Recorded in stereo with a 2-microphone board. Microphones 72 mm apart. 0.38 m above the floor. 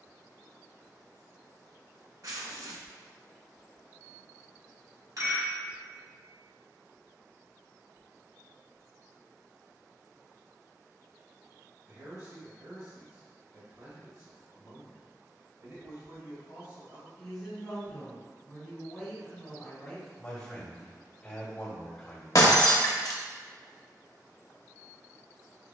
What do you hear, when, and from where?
2.2 s tearing paper: 65° right (ahead or behind), 0.6 m
5.2 s a rattle: 70° right (ahead or behind), 1.9 m
11.9 s a man speaking: 50° right (ahead or behind), 2.0 m
17.2 s a woman speaking: centre (ahead or behind), 1.6 m
20.2 s a man speaking: 15° left (ahead or behind), 1.6 m
22.4 s breaking glass: 55° left (ahead or behind), 0.6 m